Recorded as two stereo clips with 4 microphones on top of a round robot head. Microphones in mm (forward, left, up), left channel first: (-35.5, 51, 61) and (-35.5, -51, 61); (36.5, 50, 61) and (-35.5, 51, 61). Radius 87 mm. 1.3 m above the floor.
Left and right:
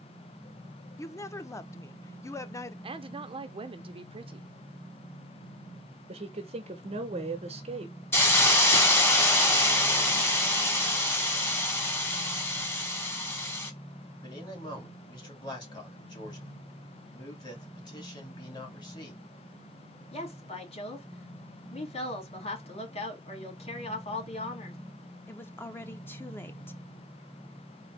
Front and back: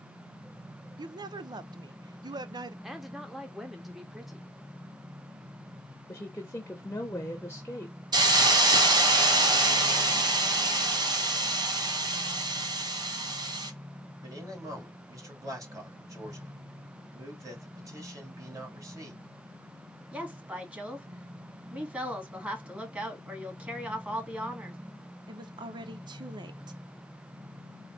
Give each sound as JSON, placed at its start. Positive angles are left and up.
{"t": 1.0, "sound": "a woman speaking", "azimuth_deg": 150, "distance_m": 0.6}
{"t": 2.8, "sound": "a woman speaking", "azimuth_deg": -95, "distance_m": 0.7}
{"t": 6.1, "sound": "a woman speaking", "azimuth_deg": -70, "distance_m": 0.9}
{"t": 8.1, "sound": "a hiss", "azimuth_deg": 155, "distance_m": 1.4}
{"t": 14.2, "sound": "a man speaking", "azimuth_deg": 135, "distance_m": 2.5}
{"t": 20.1, "sound": "a woman speaking", "azimuth_deg": 110, "distance_m": 2.0}
{"t": 25.3, "sound": "a woman speaking", "azimuth_deg": 160, "distance_m": 0.6}